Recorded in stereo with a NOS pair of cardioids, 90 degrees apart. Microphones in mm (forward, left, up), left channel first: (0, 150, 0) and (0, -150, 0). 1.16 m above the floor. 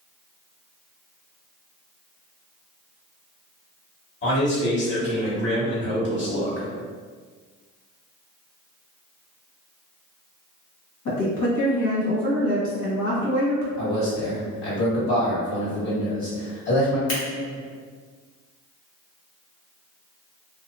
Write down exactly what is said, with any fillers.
On his face there came a grim and hopeless look. But they put their hands over her lips and laughed away her. I was there. I broke a bar of one of the windows. I left my...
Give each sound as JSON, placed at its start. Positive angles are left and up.
{"t": 4.2, "sound": "a man speaking", "azimuth_deg": 40, "distance_m": 1.7}
{"t": 11.1, "sound": "a woman speaking", "azimuth_deg": 70, "distance_m": 1.3}
{"t": 13.8, "sound": "a man speaking", "azimuth_deg": 40, "distance_m": 1.7}
{"t": 17.1, "sound": "scissors", "azimuth_deg": 60, "distance_m": 1.2}